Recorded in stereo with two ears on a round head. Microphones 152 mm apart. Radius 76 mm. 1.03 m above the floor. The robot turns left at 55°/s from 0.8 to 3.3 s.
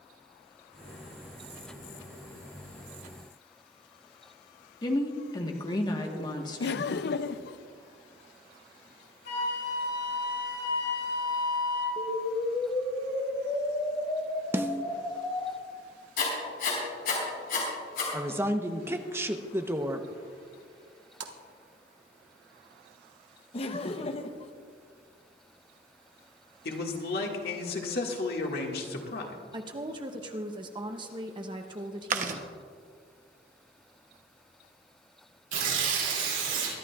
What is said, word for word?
Jimmy and the Green-Eyed Monster. A resounding kick shook the door. It was like a successfully arranged surprise. I told her the truth as honestly as I've told it here.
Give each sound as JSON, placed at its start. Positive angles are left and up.
{"t": 4.8, "sound": "a woman speaking", "side_deg": 25, "distance_m": 1.5}
{"t": 6.6, "sound": "laughter", "side_deg": 65, "distance_m": 0.5}
{"t": 9.2, "sound": "a flute", "side_deg": 70, "distance_m": 5.0}
{"t": 12.0, "sound": "an explosion", "side_deg": 40, "distance_m": 2.5}
{"t": 14.5, "sound": "a snare drum", "side_deg": -15, "distance_m": 0.5}
{"t": 16.2, "sound": "writing", "side_deg": 60, "distance_m": 5.0}
{"t": 18.1, "sound": "a woman speaking", "side_deg": -15, "distance_m": 0.9}
{"t": 21.2, "sound": "a splash", "side_deg": -75, "distance_m": 1.3}
{"t": 23.5, "sound": "laughter", "side_deg": 35, "distance_m": 0.8}
{"t": 26.6, "sound": "a man speaking", "side_deg": 60, "distance_m": 1.8}
{"t": 29.5, "sound": "a woman speaking", "side_deg": -25, "distance_m": 0.7}
{"t": 32.1, "sound": "chewing", "side_deg": -45, "distance_m": 0.9}
{"t": 35.5, "sound": "tearing paper", "side_deg": -85, "distance_m": 3.0}